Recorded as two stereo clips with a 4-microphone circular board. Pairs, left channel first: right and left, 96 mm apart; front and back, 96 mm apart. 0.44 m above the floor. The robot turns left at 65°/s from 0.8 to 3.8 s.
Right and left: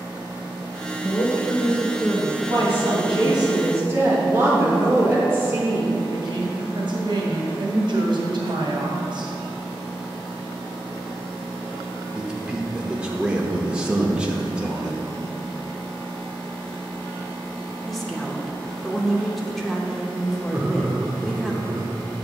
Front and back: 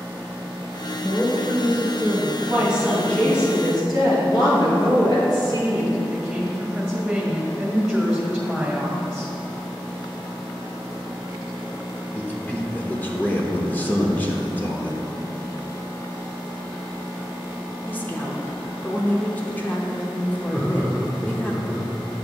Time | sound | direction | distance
1.0 | a woman speaking | 105° right | 1.6 m
2.5 | a woman speaking | 115° left | 2.5 m
6.1 | a woman speaking | 85° left | 1.8 m
12.2 | a man speaking | 30° left | 0.9 m
17.9 | a woman speaking | 5° right | 0.8 m
20.5 | laughter | 80° left | 0.9 m